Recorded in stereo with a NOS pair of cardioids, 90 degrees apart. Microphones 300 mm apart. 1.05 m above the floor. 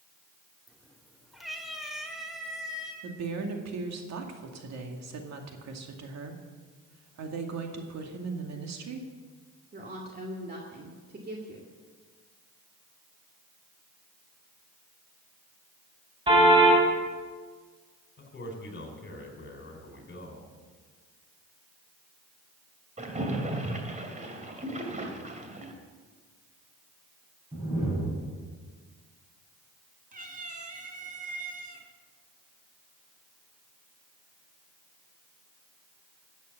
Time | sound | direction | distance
0.7 | a cat meowing | straight ahead | 1.5 m
3.0 | a woman speaking | 65° right | 2.5 m
9.7 | a woman speaking | 30° right | 2 m
16.3 | a car horn | 15° right | 4 m
18.2 | a man speaking | 35° left | 4.5 m
23.0 | a splash | 25° right | 2.5 m
27.5 | a whoosh | 15° right | 8 m
30.1 | a cat meowing | 25° right | 3 m